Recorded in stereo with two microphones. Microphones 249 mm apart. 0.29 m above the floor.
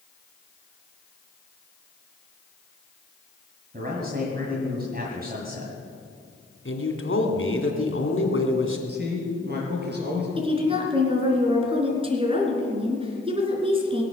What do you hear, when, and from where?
3.7 s a man speaking: 40° right (ahead or behind), 2.5 m
6.7 s a man speaking: 55° left (ahead or behind), 2 m
8.9 s a man speaking: 40° right (ahead or behind), 5 m
10.4 s a woman speaking: 20° right (ahead or behind), 3 m